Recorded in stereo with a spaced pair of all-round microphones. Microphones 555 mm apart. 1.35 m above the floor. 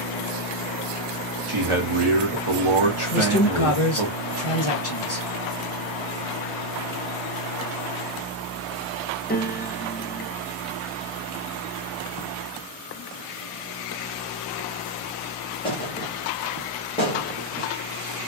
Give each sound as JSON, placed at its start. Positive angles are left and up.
{"t": 1.5, "sound": "a man speaking", "side_deg": -60, "distance_m": 0.9}
{"t": 3.1, "sound": "a man speaking", "side_deg": 60, "distance_m": 1.4}
{"t": 9.3, "sound": "a piano", "side_deg": 20, "distance_m": 0.6}
{"t": 15.6, "sound": "a thud", "side_deg": 10, "distance_m": 1.4}